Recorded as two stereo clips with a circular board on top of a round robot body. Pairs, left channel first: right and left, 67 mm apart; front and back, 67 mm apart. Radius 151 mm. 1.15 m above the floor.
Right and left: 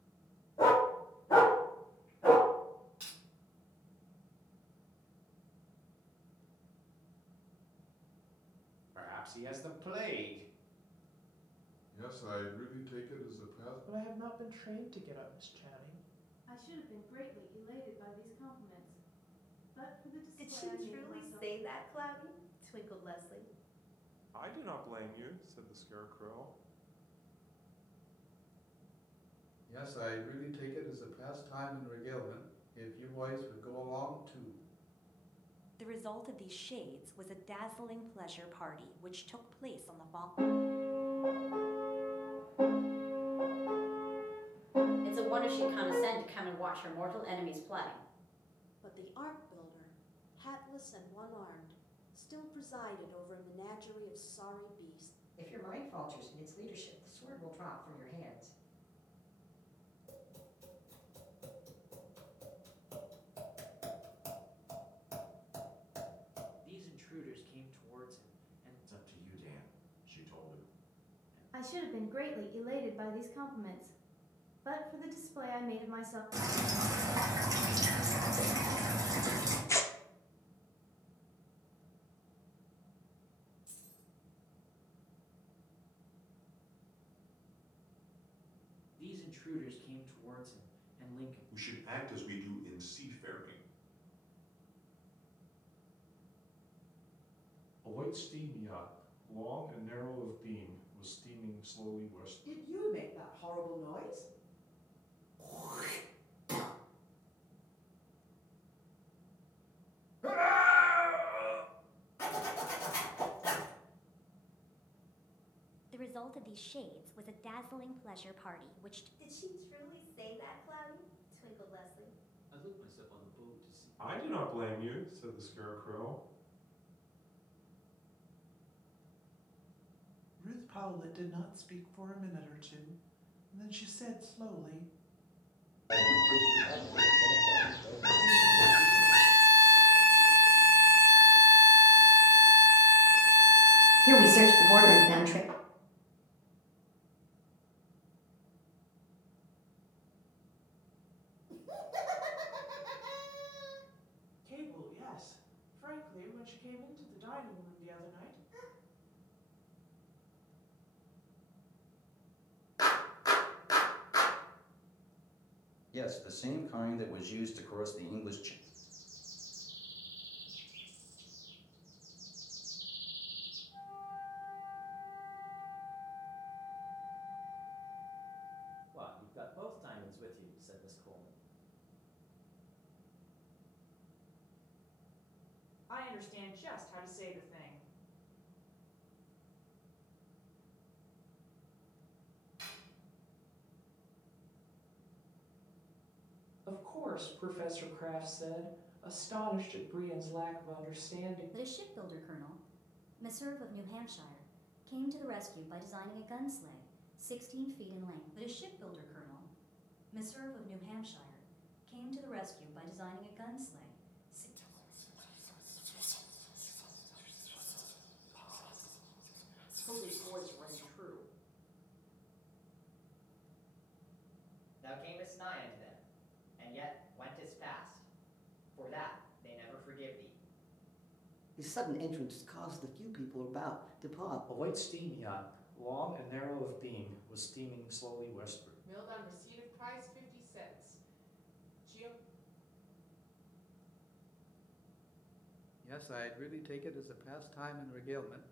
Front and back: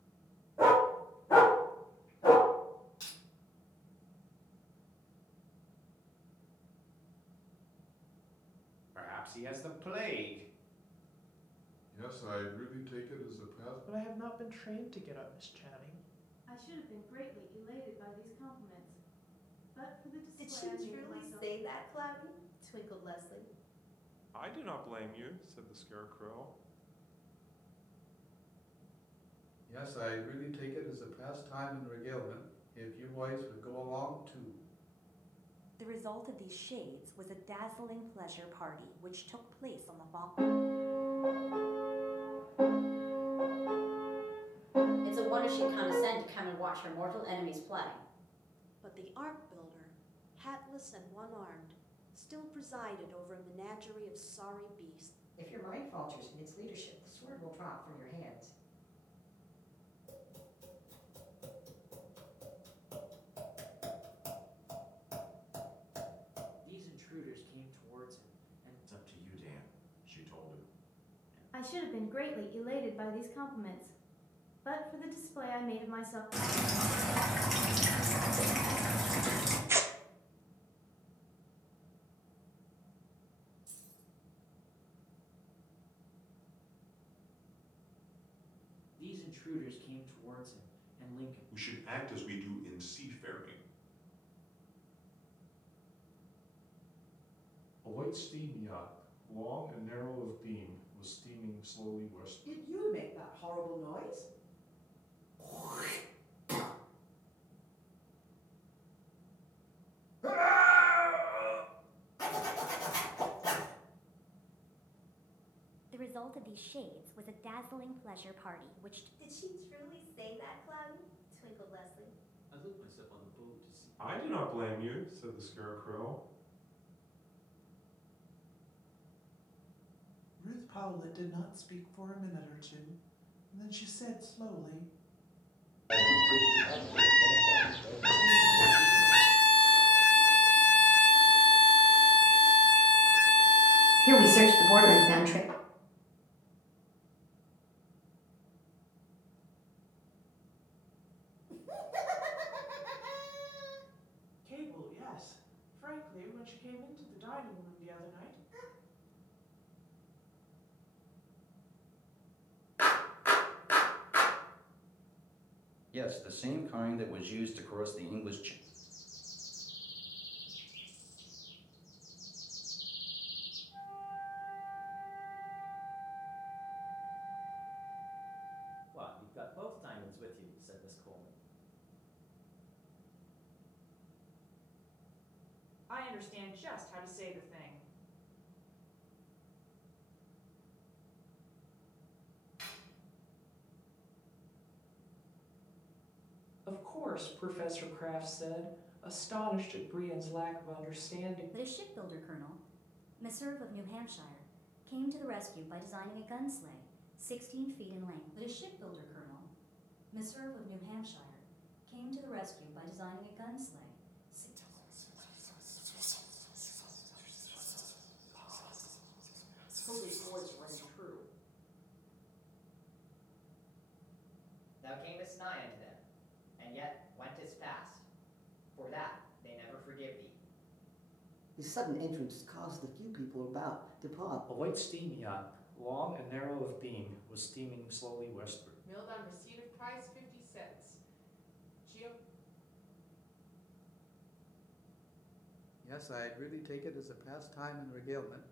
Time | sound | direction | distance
0.6 | a dog barking | 115° right | 0.7 m
3.0 | crushing | 20° left | 1.1 m
8.9 | a man speaking | 115° left | 0.8 m
11.9 | a man speaking | 70° right | 1.4 m
13.9 | a woman speaking | 90° left | 0.5 m
16.5 | a woman speaking | 70° right | 1.8 m
20.4 | a woman speaking | 25° right | 0.7 m
24.3 | a man speaking | 100° left | 0.6 m
29.7 | a man speaking | 65° right | 1.4 m
35.8 | a woman speaking | straight behind | 0.6 m
40.4 | a piano | 90° left | 0.6 m
45.0 | a woman speaking | 155° left | 1.1 m
48.8 | a woman speaking | 100° right | 0.6 m
55.4 | a man speaking | 40° right | 1.5 m
60.1 | tapping | 135° left | 1.4 m
66.6 | a man speaking | 165° left | 0.7 m
68.9 | a man speaking | 100° left | 1.9 m
71.5 | a woman speaking | 55° left | 0.7 m
76.3 | dripping | 90° left | 1.0 m
79.7 | tearing paper | 135° right | 0.5 m
83.7 | keys jangling | 170° left | 0.7 m
89.0 | a man speaking | 15° right | 2.0 m
91.5 | a man speaking | 100° left | 1.3 m
97.8 | a man speaking | 15° right | 2 m
102.5 | a woman speaking | 55° right | 0.7 m
105.4 | throat clearing | 110° left | 1.6 m
110.2 | a scream | 25° right | 1.3 m
112.2 | a zipper | 35° right | 1.4 m
115.9 | a woman speaking | 165° right | 0.6 m
119.2 | a woman speaking | 50° right | 1.1 m
122.5 | a man speaking | 125° left | 1.4 m
124.0 | a man speaking | 110° left | 1.6 m
130.4 | a woman speaking | 15° left | 0.8 m
135.9 | a scream | 75° right | 0.7 m
138.3 | a violin | 140° left | 0.7 m
144.1 | a woman speaking | 90° left | 0.9 m
145.5 | a thud | 10° left | 0.6 m
151.5 | laughter | 120° left | 0.6 m
154.4 | a woman speaking | 110° left | 1.7 m
158.5 | a gasp | 110° left | 1.6 m
162.8 | a clap | 60° right | 0.8 m
165.9 | a man speaking | 120° right | 0.8 m
168.6 | a bird | 35° left | 0.7 m
173.7 | a flute | 85° right | 0.6 m
178.9 | a man speaking | 120° left | 0.6 m
185.9 | a woman speaking | 100° right | 0.8 m
192.6 | cutlery clinking | 80° left | 1.0 m
196.7 | a woman speaking | 85° left | 1.2 m
201.5 | a woman speaking | 125° left | 0.6 m
208.3 | a woman speaking | 170° left | 1.1 m
214.6 | whispering | 145° right | 0.6 m
219.9 | a woman speaking | 10° left | 0.9 m
224.8 | a man speaking | 30° right | 1.1 m
231.6 | a man speaking | 175° left | 0.6 m
234.5 | a man speaking | 55° right | 0.9 m
238.8 | a woman speaking | 60° left | 1.1 m
245.8 | a man speaking | 25° right | 0.5 m